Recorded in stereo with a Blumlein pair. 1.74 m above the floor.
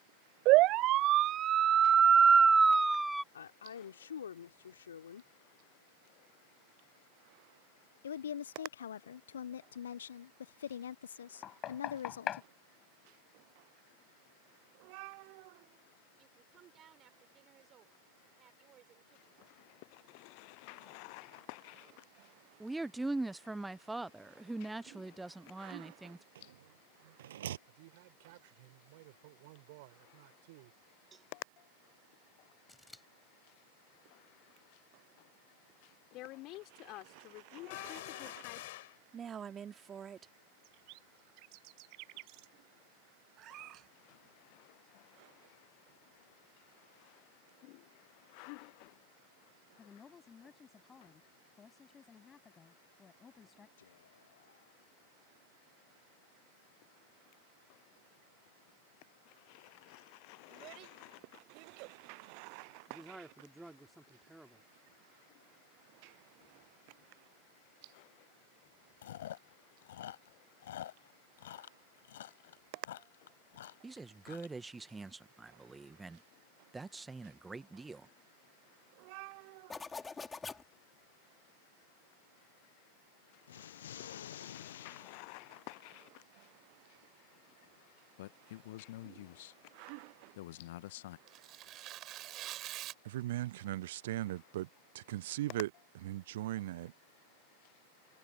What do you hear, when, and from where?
0.5 s a siren: 40° right; by 3.2 s 5° right
3.3 s a woman speaking: 70° left
8.0 s a woman speaking: 65° left
11.4 s knocking: 30° left
16.2 s a woman speaking: 30° right
22.6 s a woman speaking: 5° right
26.4 s a rattle: 60° right
27.7 s a man speaking: 50° right
31.1 s a cowbell: 25° right
32.7 s scissors: straight ahead
36.1 s a woman speaking: 40° left
37.7 s a gunshot: 55° left
39.1 s a woman speaking: 25° right
40.6 s a bird: 45° right
43.4 s a cat meowing: 35° right
49.8 s a woman speaking: 20° left
53.8 s whispering: 65° left
60.5 s a child speaking: 45° right
62.9 s a man speaking: 5° right
69.0 s chewing: 60° left
73.8 s a man speaking: 10° right
79.7 s a zipper: 15° left
83.5 s an explosion: 60° left
88.2 s a man speaking: 55° left
91.3 s tearing paper: 35° right
93.0 s a man speaking: 55° right